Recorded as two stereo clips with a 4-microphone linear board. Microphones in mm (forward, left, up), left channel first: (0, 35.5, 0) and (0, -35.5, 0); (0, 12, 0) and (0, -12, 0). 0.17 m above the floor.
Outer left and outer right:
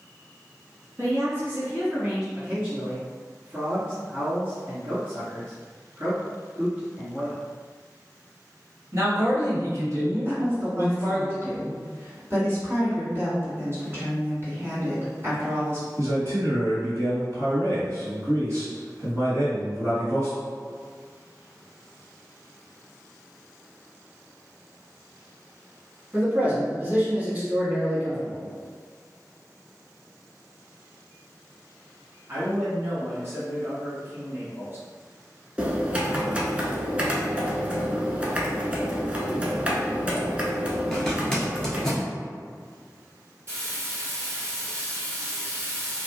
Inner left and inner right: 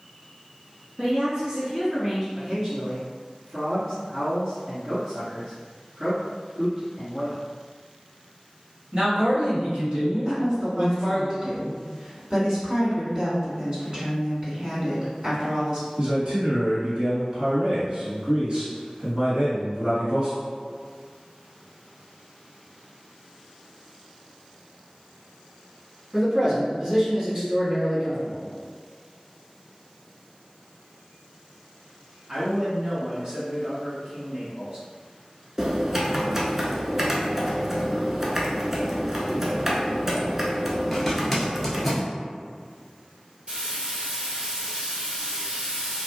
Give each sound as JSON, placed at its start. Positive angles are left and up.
{"t": 1.0, "sound": "a woman speaking", "side_deg": -40, "distance_m": 1.4}
{"t": 2.4, "sound": "a man speaking", "side_deg": -20, "distance_m": 1.9}
{"t": 8.9, "sound": "a man speaking", "side_deg": -45, "distance_m": 1.8}
{"t": 10.2, "sound": "a woman speaking", "side_deg": -35, "distance_m": 1.9}
{"t": 16.0, "sound": "a man speaking", "side_deg": -45, "distance_m": 1.8}
{"t": 26.1, "sound": "a man speaking", "side_deg": -25, "distance_m": 1.3}
{"t": 32.3, "sound": "a man speaking", "side_deg": -35, "distance_m": 1.4}
{"t": 35.6, "sound": "typing on a keyboard", "side_deg": -20, "distance_m": 0.7}
{"t": 40.9, "sound": "a zipper", "side_deg": 10, "distance_m": 1.1}
{"t": 43.5, "sound": "frying", "side_deg": -35, "distance_m": 1.5}